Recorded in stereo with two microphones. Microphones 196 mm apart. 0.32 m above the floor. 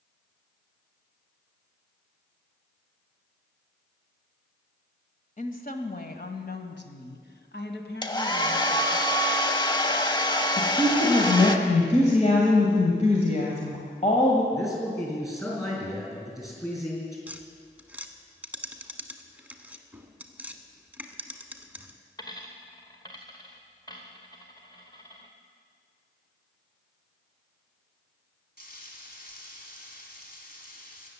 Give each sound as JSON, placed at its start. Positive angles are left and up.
{"t": 5.4, "sound": "a woman speaking", "side_deg": 40, "distance_m": 1.3}
{"t": 8.0, "sound": "a hair dryer", "side_deg": 25, "distance_m": 1.0}
{"t": 10.6, "sound": "a woman speaking", "side_deg": 35, "distance_m": 1.9}
{"t": 14.5, "sound": "a man speaking", "side_deg": 15, "distance_m": 5.5}
{"t": 17.3, "sound": "tapping", "side_deg": -10, "distance_m": 1.2}
{"t": 22.2, "sound": "a dropped coin", "side_deg": 20, "distance_m": 2.0}
{"t": 28.6, "sound": "frying", "side_deg": 50, "distance_m": 2.5}